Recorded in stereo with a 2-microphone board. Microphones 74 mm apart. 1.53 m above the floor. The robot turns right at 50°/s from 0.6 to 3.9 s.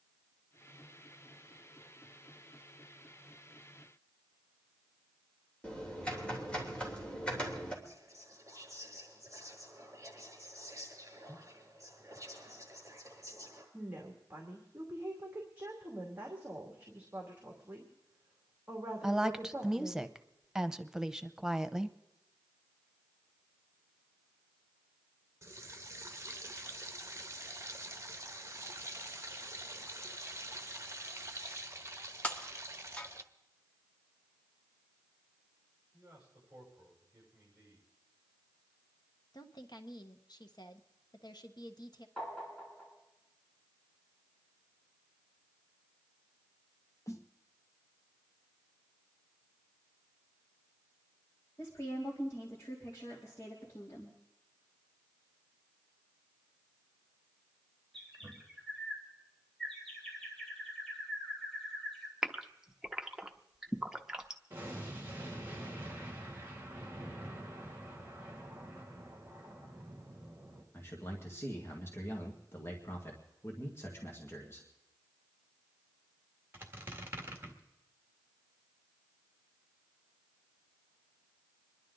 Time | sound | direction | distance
5.6 | typing on a keyboard | 15° left (ahead or behind) | 3 m
7.8 | whispering | 40° right (ahead or behind) | 8.5 m
13.7 | a woman speaking | 25° right (ahead or behind) | 2.5 m
19.0 | a woman speaking | 5° right (ahead or behind) | 0.7 m
25.4 | a running tap | 35° right (ahead or behind) | 1.0 m
32.2 | breaking glass | 15° left (ahead or behind) | 1.2 m
35.9 | a man speaking | 15° right (ahead or behind) | 8 m
39.3 | a woman speaking | 65° left (ahead or behind) | 1.1 m
42.2 | tapping | 10° left (ahead or behind) | 7 m
47.1 | a snare drum | 40° left (ahead or behind) | 1.2 m
51.6 | a woman speaking | 40° left (ahead or behind) | 3 m
57.9 | a bird | centre (ahead or behind) | 4 m
62.2 | a gasp | 5° right (ahead or behind) | 0.9 m
64.5 | an explosion | 30° right (ahead or behind) | 3 m
70.7 | a man speaking | 30° left (ahead or behind) | 1.9 m
76.5 | a squeak | 30° right (ahead or behind) | 1.9 m